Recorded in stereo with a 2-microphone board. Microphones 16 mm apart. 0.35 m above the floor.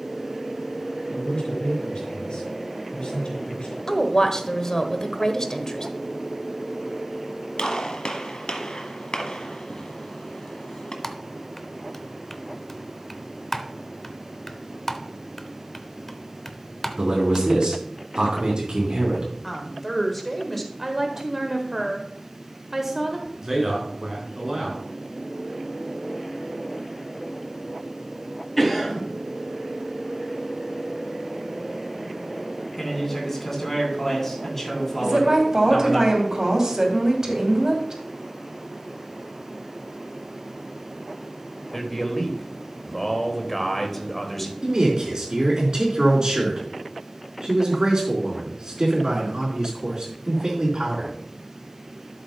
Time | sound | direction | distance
1.1 | a man speaking | 80° left | 4.5 m
3.9 | a woman speaking | 35° left (ahead or behind) | 1.0 m
7.6 | a gunshot | 70° left (ahead or behind) | 1.2 m
11.0 | typing on a keyboard | 20° left (ahead or behind) | 0.7 m
17.0 | a man speaking | 65° right (ahead or behind) | 3 m
19.4 | a woman speaking | 10° left (ahead or behind) | 1.3 m
20.8 | a woman speaking | 20° right (ahead or behind) | 1.0 m
23.4 | a man speaking | 30° right (ahead or behind) | 5.5 m
28.6 | a cough | 15° left (ahead or behind) | 3.5 m
32.8 | a man speaking | 20° left (ahead or behind) | 3.5 m
35.0 | a woman speaking | 45° right (ahead or behind) | 2.5 m
41.7 | a man speaking | 15° left (ahead or behind) | 1.7 m
44.6 | a man speaking | 50° right (ahead or behind) | 3 m